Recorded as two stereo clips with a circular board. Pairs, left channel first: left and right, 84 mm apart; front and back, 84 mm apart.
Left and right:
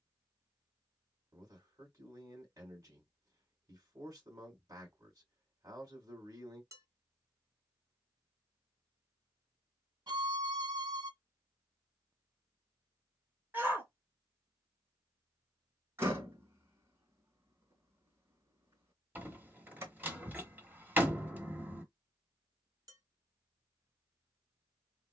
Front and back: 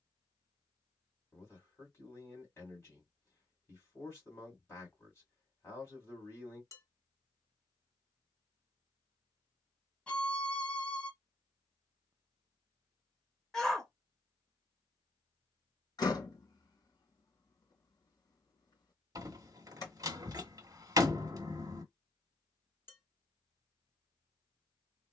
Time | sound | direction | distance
1.3 | a man speaking | 55° right | 2.5 m
6.7 | dishes clattering | 45° right | 1.6 m
10.1 | a violin | 75° right | 0.9 m
13.5 | a shout | 75° right | 1.0 m
16.0 | a door slam | 40° right | 2 m
19.1 | a door slam | 155° right | 1.0 m
22.9 | dishes clattering | 60° right | 1.6 m